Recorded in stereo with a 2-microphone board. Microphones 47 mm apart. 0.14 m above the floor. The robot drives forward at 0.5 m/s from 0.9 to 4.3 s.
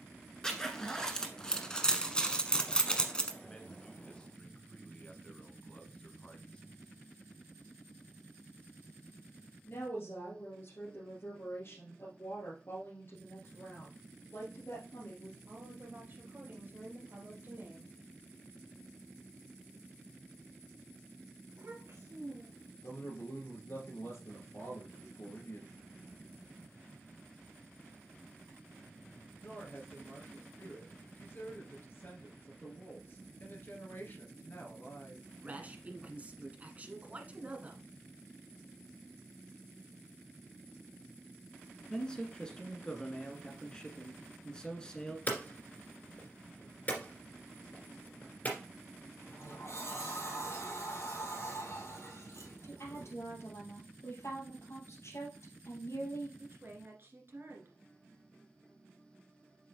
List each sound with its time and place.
0.4 s a zipper: 15° left (ahead or behind), 1.2 m; by 3.3 s 20° left (ahead or behind), 0.9 m
3.4 s a man speaking: 15° left (ahead or behind), 1.2 m; by 6.7 s 20° left (ahead or behind), 1.1 m
9.7 s a woman speaking: 50° left (ahead or behind), 2.5 m
15.5 s a woman speaking: 45° right (ahead or behind), 3 m
21.5 s a child speaking: 75° right (ahead or behind), 2 m
22.8 s a man speaking: 60° left (ahead or behind), 2.5 m
29.4 s a woman speaking: 45° left (ahead or behind), 2.5 m
35.4 s a man speaking: 30° right (ahead or behind), 1.2 m
41.9 s a man speaking: 15° left (ahead or behind), 1.5 m
45.3 s hammering: 35° left (ahead or behind), 2 m
49.2 s a sliding door: 65° left (ahead or behind), 2 m
52.6 s a woman speaking: 70° left (ahead or behind), 3 m
56.4 s a woman speaking: 50° right (ahead or behind), 2 m